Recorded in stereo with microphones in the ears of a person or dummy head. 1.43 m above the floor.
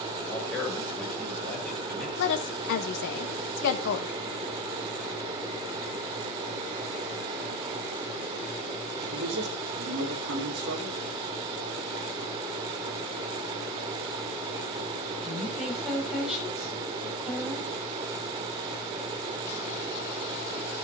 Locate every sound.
0.3 s a man speaking: 10° left (ahead or behind), 8 m
2.2 s a woman speaking: 65° left (ahead or behind), 1.3 m
9.0 s a man speaking: 55° right (ahead or behind), 2.5 m
15.2 s a woman speaking: centre (ahead or behind), 6.5 m